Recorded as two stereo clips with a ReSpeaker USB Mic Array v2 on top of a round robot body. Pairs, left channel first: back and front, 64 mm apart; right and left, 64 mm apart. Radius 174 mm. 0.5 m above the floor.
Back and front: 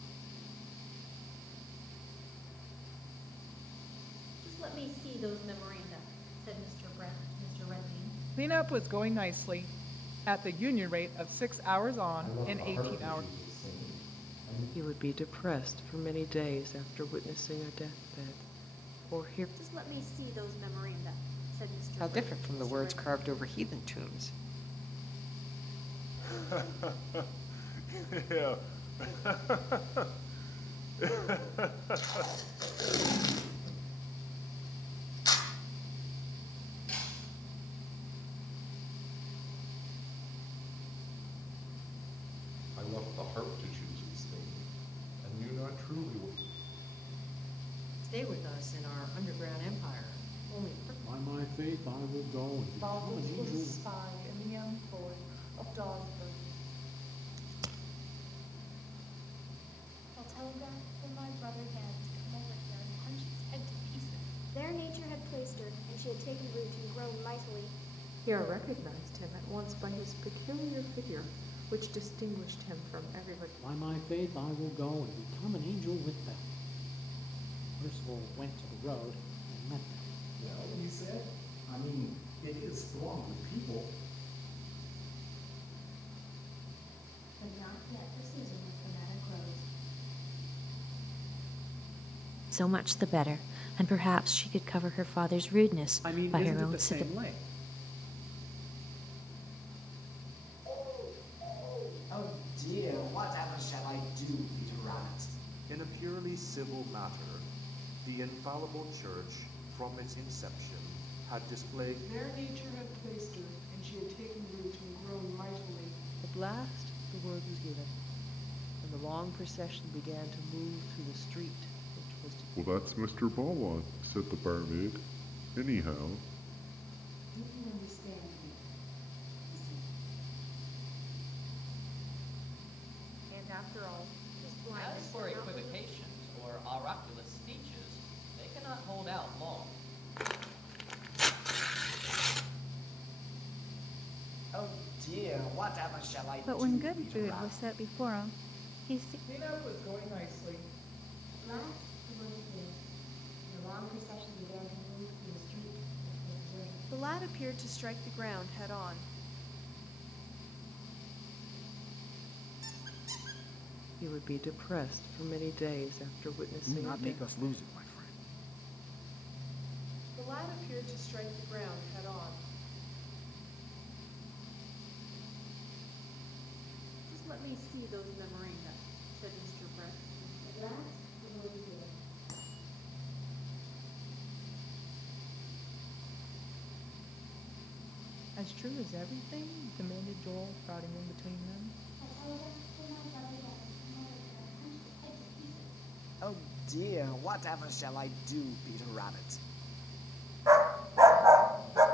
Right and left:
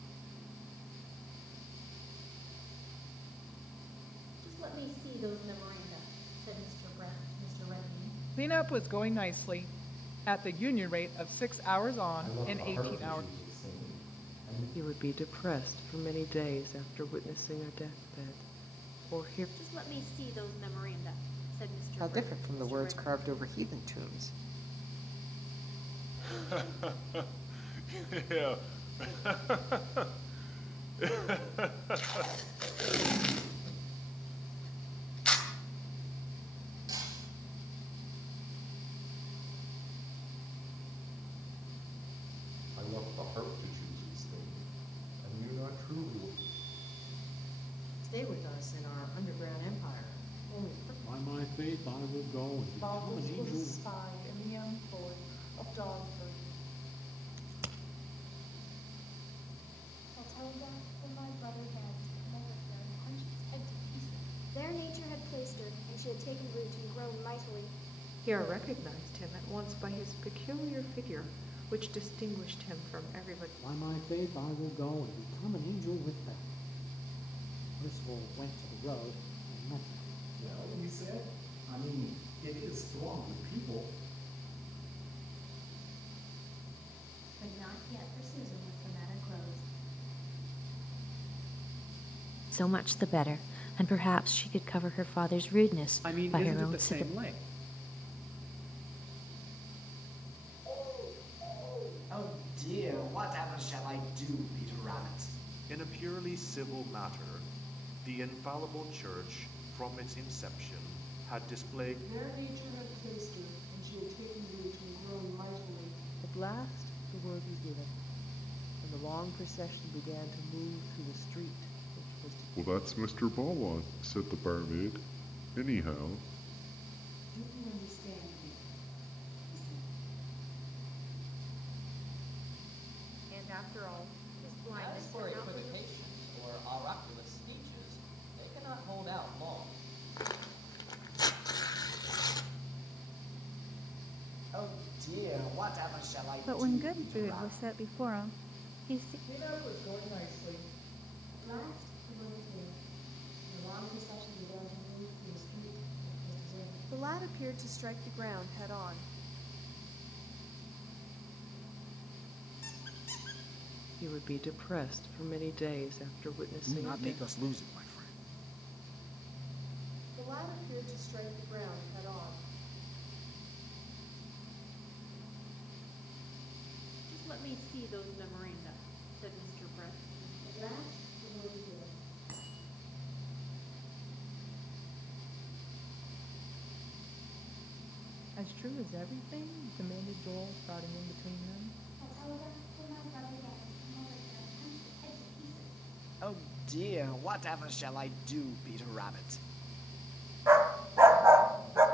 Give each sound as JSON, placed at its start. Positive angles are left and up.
{"t": 4.4, "sound": "a woman speaking", "azimuth_deg": 100, "distance_m": 2.5}
{"t": 8.4, "sound": "a woman speaking", "azimuth_deg": -40, "distance_m": 0.9}
{"t": 12.2, "sound": "a man speaking", "azimuth_deg": -160, "distance_m": 5.0}
{"t": 14.8, "sound": "a woman speaking", "azimuth_deg": -120, "distance_m": 0.9}
{"t": 19.6, "sound": "a woman speaking", "azimuth_deg": -35, "distance_m": 2.0}
{"t": 22.0, "sound": "a man speaking", "azimuth_deg": 90, "distance_m": 1.2}
{"t": 26.1, "sound": "laughter", "azimuth_deg": 180, "distance_m": 1.1}
{"t": 32.0, "sound": "tape being pulled", "azimuth_deg": -165, "distance_m": 3.0}
{"t": 36.9, "sound": "breaking glass", "azimuth_deg": 110, "distance_m": 5.0}
{"t": 42.8, "sound": "a man speaking", "azimuth_deg": 95, "distance_m": 4.5}
{"t": 46.4, "sound": "a chime", "azimuth_deg": 125, "distance_m": 8.5}
{"t": 48.0, "sound": "a woman speaking", "azimuth_deg": -100, "distance_m": 3.0}
{"t": 51.0, "sound": "a man speaking", "azimuth_deg": -30, "distance_m": 1.9}
{"t": 52.7, "sound": "a woman speaking", "azimuth_deg": -50, "distance_m": 4.0}
{"t": 57.4, "sound": "a crack", "azimuth_deg": 35, "distance_m": 0.7}
{"t": 60.2, "sound": "a woman speaking", "azimuth_deg": -85, "distance_m": 3.0}
{"t": 64.5, "sound": "a woman speaking", "azimuth_deg": -130, "distance_m": 2.0}
{"t": 68.3, "sound": "a woman speaking", "azimuth_deg": 15, "distance_m": 2.0}
{"t": 73.6, "sound": "a man speaking", "azimuth_deg": -110, "distance_m": 1.3}
{"t": 80.4, "sound": "a man speaking", "azimuth_deg": 135, "distance_m": 9.5}
{"t": 87.4, "sound": "a woman speaking", "azimuth_deg": 170, "distance_m": 5.5}
{"t": 92.5, "sound": "a woman speaking", "azimuth_deg": -55, "distance_m": 0.6}
{"t": 96.0, "sound": "a man speaking", "azimuth_deg": 35, "distance_m": 1.3}
{"t": 100.7, "sound": "a bird", "azimuth_deg": -155, "distance_m": 7.0}
{"t": 102.1, "sound": "a man speaking", "azimuth_deg": 170, "distance_m": 6.5}
{"t": 105.7, "sound": "a man speaking", "azimuth_deg": 10, "distance_m": 2.0}
{"t": 112.0, "sound": "a woman speaking", "azimuth_deg": 95, "distance_m": 7.0}
{"t": 116.2, "sound": "a woman speaking", "azimuth_deg": -90, "distance_m": 1.0}
{"t": 122.6, "sound": "a man speaking", "azimuth_deg": -25, "distance_m": 1.3}
{"t": 127.2, "sound": "a woman speaking", "azimuth_deg": -140, "distance_m": 8.0}
{"t": 133.3, "sound": "a woman speaking", "azimuth_deg": 40, "distance_m": 2.5}
{"t": 134.8, "sound": "a man speaking", "azimuth_deg": 75, "distance_m": 3.5}
{"t": 140.2, "sound": "tearing paper", "azimuth_deg": -95, "distance_m": 1.1}
{"t": 144.5, "sound": "a man speaking", "azimuth_deg": 105, "distance_m": 4.5}
{"t": 146.5, "sound": "a woman speaking", "azimuth_deg": 65, "distance_m": 0.7}
{"t": 149.3, "sound": "a woman speaking", "azimuth_deg": -110, "distance_m": 3.0}
{"t": 151.3, "sound": "a woman speaking", "azimuth_deg": 75, "distance_m": 6.0}
{"t": 156.9, "sound": "a woman speaking", "azimuth_deg": 90, "distance_m": 1.3}
{"t": 162.6, "sound": "a squeak", "azimuth_deg": -40, "distance_m": 2.5}
{"t": 164.0, "sound": "a woman speaking", "azimuth_deg": -150, "distance_m": 0.8}
{"t": 166.7, "sound": "a man speaking", "azimuth_deg": 160, "distance_m": 0.7}
{"t": 170.2, "sound": "a woman speaking", "azimuth_deg": 95, "distance_m": 4.0}
{"t": 177.1, "sound": "a woman speaking", "azimuth_deg": -30, "distance_m": 2.0}
{"t": 180.4, "sound": "a woman speaking", "azimuth_deg": 175, "distance_m": 9.5}
{"t": 182.3, "sound": "a bicycle bell", "azimuth_deg": 150, "distance_m": 5.0}
{"t": 188.4, "sound": "a woman speaking", "azimuth_deg": 70, "distance_m": 0.9}
{"t": 192.0, "sound": "a woman speaking", "azimuth_deg": 180, "distance_m": 4.0}
{"t": 196.2, "sound": "a man speaking", "azimuth_deg": -165, "distance_m": 0.9}
{"t": 200.5, "sound": "a dog barking", "azimuth_deg": 40, "distance_m": 1.9}